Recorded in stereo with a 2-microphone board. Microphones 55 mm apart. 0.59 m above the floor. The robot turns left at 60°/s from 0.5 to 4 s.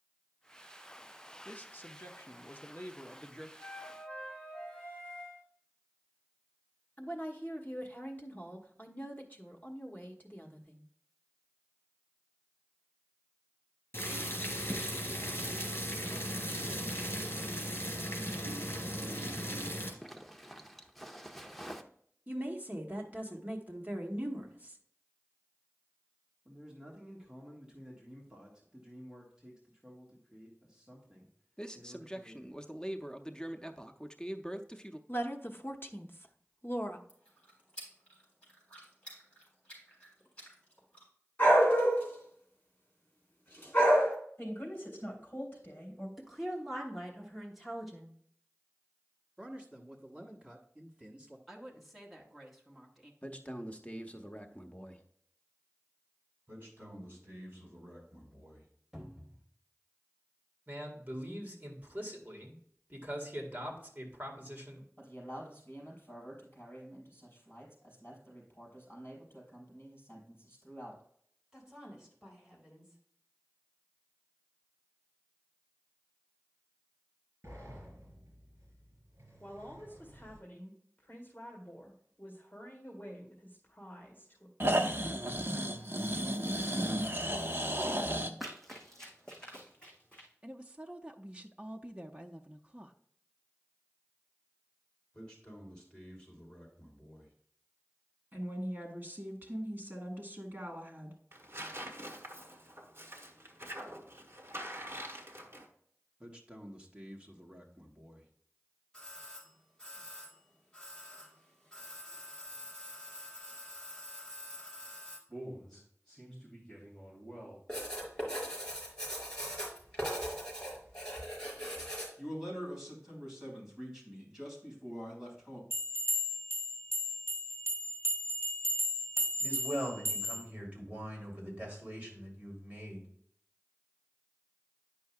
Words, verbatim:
This subjection was the labour of the drift. And when I hear of you at Harrington Hall, I know that you are on your way to the other thing. You may say that doesn't make them very numerous. When there is nothing in common between a dream thought, the dream work takes the trouble to create a something. This subjection was the labour of the German epoch, which gave birth to feudal... Letter the fourteenth. Laura. Thank goodness it's not cold today, or the clear limelight of her intelligence. Garnish them with a lemon cut in thin slices. I wouldn't say that, Grace, remarked Amy. Let's down the staves of the rack, my boy. Let's down the staves of the rack, my boy. Man believes implicitly because he adopts a proposition. But he allowed his vehement fervor to carry him into such flights as left the reporters unable to accompany his sentences throughout. That's honest, by heavens. While all this was happening, Prince Ratibor was hurrying away with his prize to a... And it was settled that we should all be there by eleven o'clock. Let's down the staves of the rack, my boy. And when he had received him, he said unto Sir Galahad, Let's down the staves of the rack, my boy. Bones seems to be getting on well. Your letter of September seventh reached me just before I left home. It is well that you come here to whine over the desolation that you have made.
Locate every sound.
1.4 s a man speaking: 135° left, 0.7 m; by 3.5 s 15° left, 0.7 m
3.6 s a flute: 40° left (ahead or behind), 1.9 m; by 5.4 s 20° left (ahead or behind), 1.9 m
7.0 s a woman speaking: 30° left (ahead or behind), 1.2 m
13.9 s boiling: 40° left (ahead or behind), 3 m
20.0 s a zipper: centre (ahead or behind), 0.6 m
22.3 s a woman speaking: 30° right (ahead or behind), 1.2 m
26.4 s a man speaking: 15° right (ahead or behind), 1.5 m
31.6 s a man speaking: 15° left (ahead or behind), 0.6 m
35.1 s a woman speaking: 40° left (ahead or behind), 0.7 m
37.1 s chewing: 20° left (ahead or behind), 4 m
41.4 s a dog barking: 30° left (ahead or behind), 2.5 m
44.4 s a woman speaking: 35° left (ahead or behind), 3 m
46.2 s a woman speaking: 5° right (ahead or behind), 1.2 m
49.4 s a man speaking: 20° right (ahead or behind), 1.2 m
51.5 s a woman speaking: centre (ahead or behind), 1.4 m
53.2 s a man speaking: 25° left (ahead or behind), 0.8 m
56.5 s a man speaking: 40° right (ahead or behind), 5 m
58.9 s a cupboard door: 15° right (ahead or behind), 2.5 m
60.7 s a man speaking: 35° right (ahead or behind), 2 m
65.0 s a man speaking: 40° left (ahead or behind), 4 m
71.5 s a woman speaking: 10° right (ahead or behind), 3.5 m
77.4 s a sliding door: 65° right (ahead or behind), 3.5 m
79.4 s a woman speaking: 35° left (ahead or behind), 1.9 m
84.6 s snoring: 45° right (ahead or behind), 0.7 m
88.4 s running footsteps: 5° right (ahead or behind), 1.8 m; by 90.3 s 25° left (ahead or behind), 2.5 m
90.4 s a woman speaking: 20° right (ahead or behind), 0.6 m
95.1 s a man speaking: 15° left (ahead or behind), 3 m
98.3 s a woman speaking: 35° right (ahead or behind), 1.4 m
101.3 s tearing paper: 50° right (ahead or behind), 1.2 m
106.2 s a man speaking: 20° right (ahead or behind), 1.2 m
108.9 s a doorbell: 15° left (ahead or behind), 1.6 m
115.3 s a man speaking: 10° left (ahead or behind), 3 m
117.7 s writing: 10° left (ahead or behind), 5 m
122.2 s a man speaking: 15° right (ahead or behind), 4.5 m
125.7 s a bell: 50° right (ahead or behind), 2 m
129.4 s a man speaking: 30° right (ahead or behind), 3.5 m